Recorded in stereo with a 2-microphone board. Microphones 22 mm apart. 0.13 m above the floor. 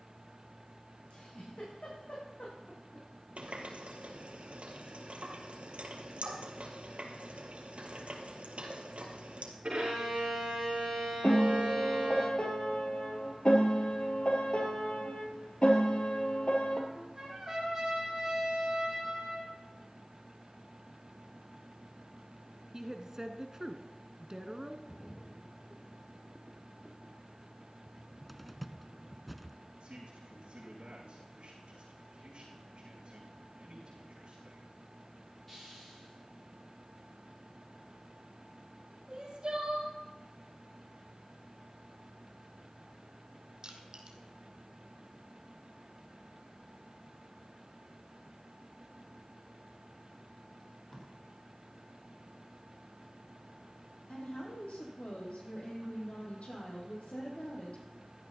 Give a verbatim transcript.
He had said the truth, Diderot. Seems to consider that sufficient justification for chancing any dangerous thing. Please don't. And how do you suppose your angry naughty child would set about it?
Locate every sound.
1.1 s a giggle: 80° left, 6 m
3.4 s a running tap: 70° right (ahead or behind), 2 m
9.6 s a violin: 65° right (ahead or behind), 6.5 m
11.2 s a piano: 55° left (ahead or behind), 2 m
16.9 s a trumpet: 15° right (ahead or behind), 6 m
22.7 s a woman speaking: 25° right (ahead or behind), 1.2 m
24.9 s a splash: 10° left (ahead or behind), 1.6 m
27.9 s a cupboard door: centre (ahead or behind), 0.5 m
29.8 s a man speaking: 50° right (ahead or behind), 6 m
35.5 s a hiss: 5° left (ahead or behind), 6 m
39.1 s crying: 40° right (ahead or behind), 3.5 m
43.6 s crushing: 40° right (ahead or behind), 2 m
50.6 s tape being pulled: 25° left (ahead or behind), 4 m
54.1 s a woman speaking: 70° left (ahead or behind), 4.5 m